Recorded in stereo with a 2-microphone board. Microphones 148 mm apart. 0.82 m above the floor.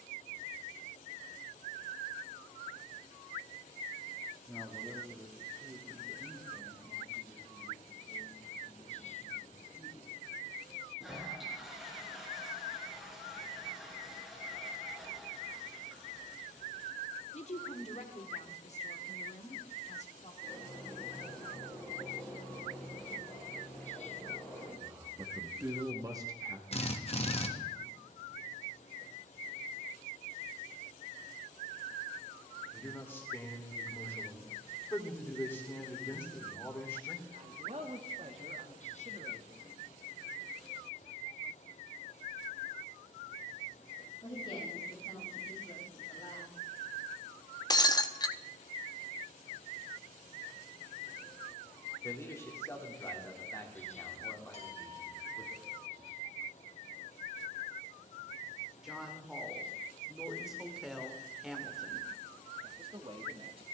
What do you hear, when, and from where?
4.5 s a man speaking: centre (ahead or behind), 1.6 m; by 10.1 s 40° right (ahead or behind), 6 m
11.0 s a toilet flushing: centre (ahead or behind), 3.5 m
17.3 s a woman speaking: 50° left (ahead or behind), 1.6 m
20.4 s boiling: 15° left (ahead or behind), 8 m
24.8 s a man speaking: 25° right (ahead or behind), 1.2 m
26.7 s a drill: 45° left (ahead or behind), 1.1 m
32.7 s a man speaking: 15° left (ahead or behind), 2.5 m
37.3 s a man speaking: 50° right (ahead or behind), 1.7 m
44.2 s a woman speaking: 30° left (ahead or behind), 5.5 m
47.7 s breaking glass: 25° left (ahead or behind), 0.6 m
52.0 s a man speaking: 20° left (ahead or behind), 2 m
54.5 s a clink: 50° left (ahead or behind), 3.5 m
58.8 s a woman speaking: centre (ahead or behind), 2 m
62.6 s a man speaking: 40° right (ahead or behind), 1.5 m